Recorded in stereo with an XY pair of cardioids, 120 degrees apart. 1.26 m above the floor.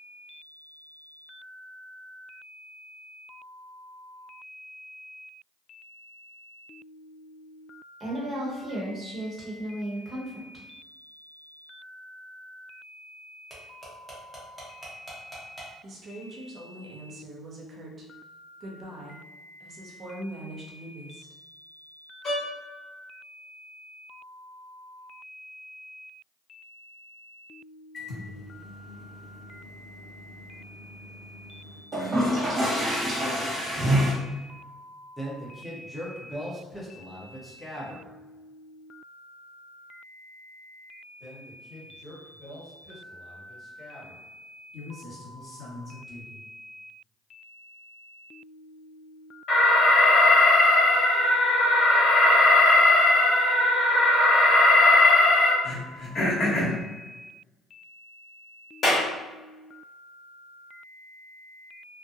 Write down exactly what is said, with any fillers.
Annabelle fears she has taken away your comfort. The stranger's only answer was a curt goodbye as his form vanished in the mist. Then the kid jerked Belle's pistol out of its scabbard. Then the kid jerked Belle's pistol out of its scabbard. Irresistible summons of duty.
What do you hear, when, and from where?
8.0 s a woman speaking: 30° right, 1.1 m
13.5 s cutlery clinking: 5° right, 0.9 m
15.8 s a woman speaking: 40° right, 0.7 m
22.2 s a violin: 45° left, 1.4 m
27.9 s a microwave: 35° left, 1.7 m
31.9 s a toilet flushing: 30° right, 1.2 m
35.2 s a man speaking: 5° left, 0.9 m
41.2 s a man speaking: 25° left, 1.6 m
44.7 s a man speaking: 25° left, 1.8 m
49.5 s an alarm: 65° left, 1.4 m
55.6 s throat clearing: 35° left, 1.4 m
58.8 s a clap: 40° left, 1.4 m